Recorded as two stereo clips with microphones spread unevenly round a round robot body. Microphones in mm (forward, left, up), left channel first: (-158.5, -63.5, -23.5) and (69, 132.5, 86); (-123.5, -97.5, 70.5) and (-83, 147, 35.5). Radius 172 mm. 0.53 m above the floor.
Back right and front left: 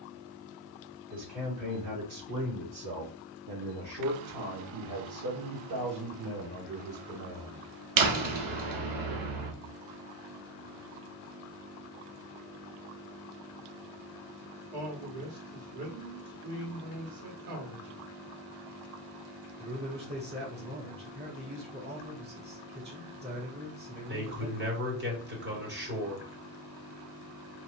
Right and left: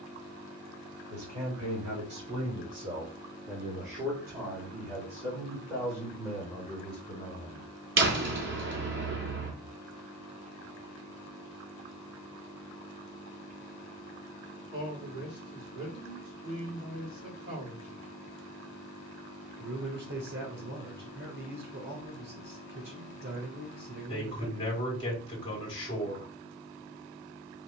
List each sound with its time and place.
1.1 s a man speaking: 75° left, 3 m; by 7.7 s 20° right, 2.5 m
8.0 s a door slam: 65° left, 1.3 m
14.7 s a man speaking: 60° left, 3 m
19.6 s a man speaking: 105° left, 2.5 m
24.1 s a man speaking: 25° right, 1.7 m